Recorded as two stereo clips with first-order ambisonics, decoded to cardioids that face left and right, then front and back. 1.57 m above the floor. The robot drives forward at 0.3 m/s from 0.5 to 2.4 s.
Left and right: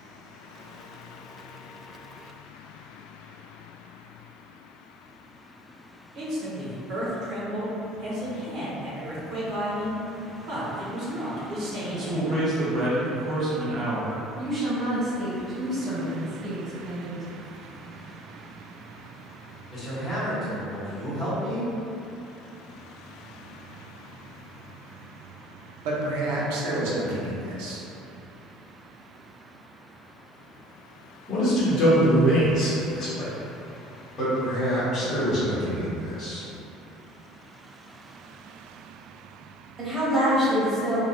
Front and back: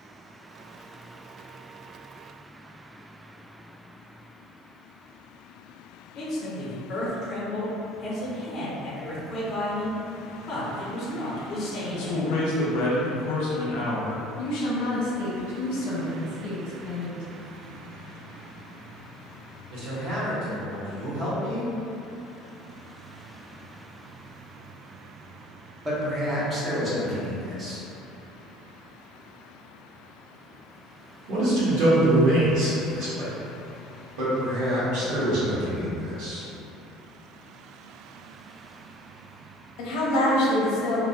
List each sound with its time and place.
6.2 s a man speaking: 55° right, 0.6 m
11.9 s a man speaking: 25° right, 0.7 m
14.4 s a woman speaking: 15° right, 0.8 m
19.7 s a man speaking: 175° left, 1.0 m
25.9 s a man speaking: 105° right, 0.5 m
31.3 s a man speaking: 155° left, 0.8 m
34.2 s a man speaking: 160° left, 1.0 m
39.8 s a woman speaking: 30° right, 0.6 m